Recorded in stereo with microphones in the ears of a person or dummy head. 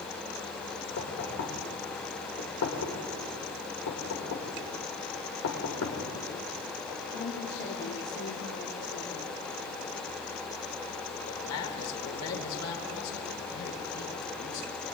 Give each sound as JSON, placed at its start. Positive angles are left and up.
{"t": 1.0, "sound": "knocking", "side_deg": 75, "distance_m": 4.0}
{"t": 7.1, "sound": "a woman speaking", "side_deg": 55, "distance_m": 3.0}
{"t": 11.2, "sound": "a man speaking", "side_deg": 85, "distance_m": 5.0}